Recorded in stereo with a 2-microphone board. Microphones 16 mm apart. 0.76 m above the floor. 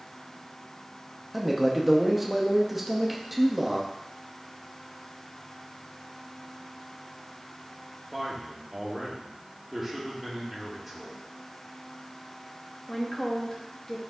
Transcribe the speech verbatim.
I've neglected the warnings of my lord the stomach too long. Five already. There should have been an air patrol. When cold, dig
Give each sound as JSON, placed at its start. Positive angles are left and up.
{"t": 1.3, "sound": "a man speaking", "side_deg": -15, "distance_m": 0.7}
{"t": 8.1, "sound": "a man speaking", "side_deg": -15, "distance_m": 1.2}
{"t": 12.9, "sound": "a woman speaking", "side_deg": 35, "distance_m": 1.1}